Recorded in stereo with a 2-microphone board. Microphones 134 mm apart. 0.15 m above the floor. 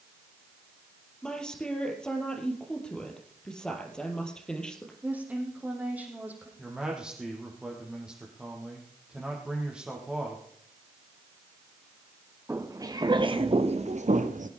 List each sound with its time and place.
1.2 s a woman speaking: 5° left (ahead or behind), 3 m
5.0 s a woman speaking: 10° right (ahead or behind), 5 m
6.6 s a man speaking: 5° right (ahead or behind), 5 m
12.5 s footsteps: 20° right (ahead or behind), 1.6 m; by 14.5 s 75° right (ahead or behind), 1.5 m